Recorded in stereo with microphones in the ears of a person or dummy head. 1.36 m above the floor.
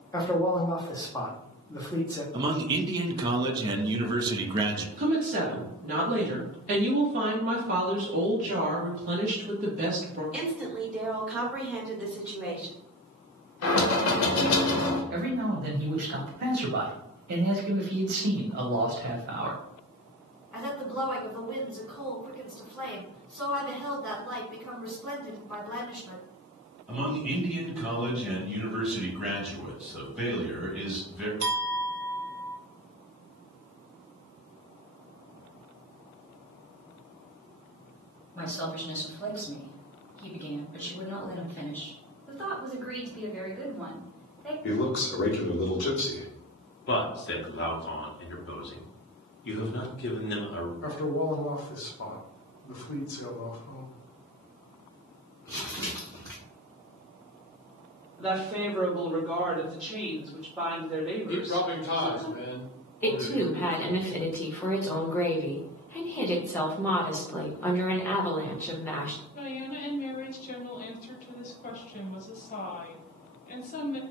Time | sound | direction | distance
0.1 | a man speaking | 10° left (ahead or behind) | 0.7 m
2.3 | a man speaking | 20° right (ahead or behind) | 0.5 m
5.0 | a woman speaking | 35° right (ahead or behind) | 0.8 m
10.3 | a woman speaking | centre (ahead or behind) | 1.2 m
13.6 | knocking | 80° left | 0.8 m
15.1 | a man speaking | 60° right (ahead or behind) | 0.8 m
20.5 | a woman speaking | 10° left (ahead or behind) | 1.4 m
26.9 | a man speaking | centre (ahead or behind) | 1.5 m
31.4 | a clink | 50° right (ahead or behind) | 1.6 m
38.4 | a woman speaking | 20° left (ahead or behind) | 1.2 m
42.3 | a woman speaking | 5° right (ahead or behind) | 1.0 m
44.6 | a man speaking | 50° left (ahead or behind) | 0.9 m
46.9 | a man speaking | 50° left (ahead or behind) | 0.7 m
50.8 | a man speaking | 65° left (ahead or behind) | 1.0 m
55.5 | crumpling | 10° left (ahead or behind) | 0.9 m
58.2 | a woman speaking | 15° right (ahead or behind) | 0.8 m
61.3 | a man speaking | 50° left (ahead or behind) | 1.2 m
63.0 | a woman speaking | 20° left (ahead or behind) | 0.8 m
69.3 | a woman speaking | 45° left (ahead or behind) | 0.9 m